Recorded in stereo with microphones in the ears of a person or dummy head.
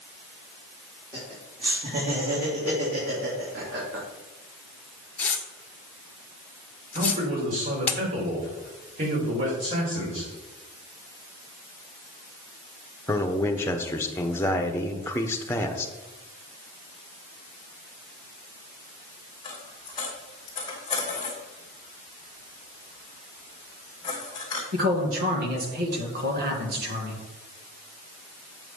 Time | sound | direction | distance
1.1 | laughter | 20° right (ahead or behind) | 3.5 m
5.2 | tearing paper | 10° left (ahead or behind) | 1.2 m
7.0 | a man speaking | 40° right (ahead or behind) | 4.5 m
13.1 | a man speaking | 15° left (ahead or behind) | 1.2 m
19.4 | a dropped coin | 25° left (ahead or behind) | 2.5 m
24.7 | a man speaking | 55° right (ahead or behind) | 1.8 m